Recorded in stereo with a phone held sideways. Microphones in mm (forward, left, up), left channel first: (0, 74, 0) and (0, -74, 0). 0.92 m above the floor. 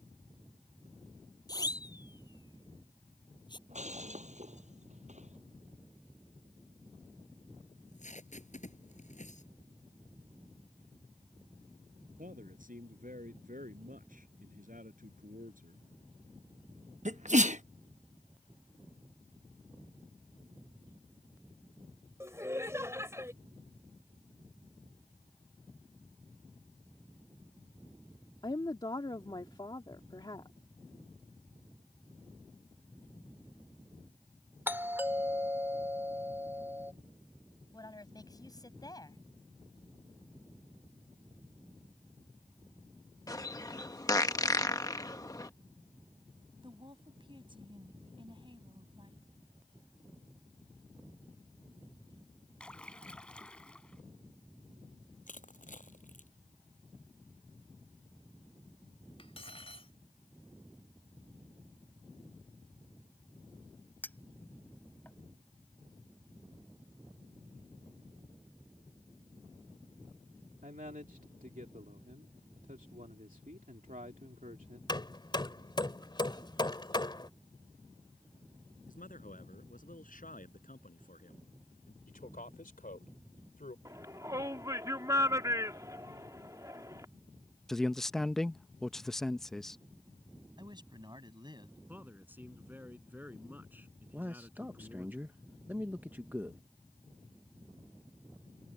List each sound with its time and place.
1.5 s a siren: 25° left (ahead or behind); by 3.6 s 30° left (ahead or behind)
3.7 s breaking glass: 55° right (ahead or behind)
7.7 s tape being pulled: 60° left (ahead or behind)
12.2 s a man speaking: 75° right (ahead or behind)
17.1 s a sneeze: 60° right (ahead or behind)
22.2 s laughter: 20° right (ahead or behind)
28.4 s a woman speaking: 30° left (ahead or behind)
34.7 s a doorbell: 15° right (ahead or behind)
37.7 s a woman speaking: 30° left (ahead or behind)
43.3 s a bird: 25° left (ahead or behind)
46.6 s a woman speaking: 35° right (ahead or behind)
52.6 s a splash: 5° left (ahead or behind)
55.3 s crushing: 65° left (ahead or behind)
59.2 s cutlery clinking: 40° left (ahead or behind)
64.0 s a clink: 15° left (ahead or behind)
70.6 s a man speaking: 75° right (ahead or behind)
74.9 s hammering: 30° left (ahead or behind)
78.9 s a man speaking: 75° left (ahead or behind)
82.1 s a man speaking: 80° left
83.8 s a shout: 25° right (ahead or behind)
87.7 s a man speaking: 5° left (ahead or behind)
90.6 s a man speaking: 30° right (ahead or behind)
91.9 s a man speaking: 15° right (ahead or behind)
94.1 s a man speaking: 15° right (ahead or behind)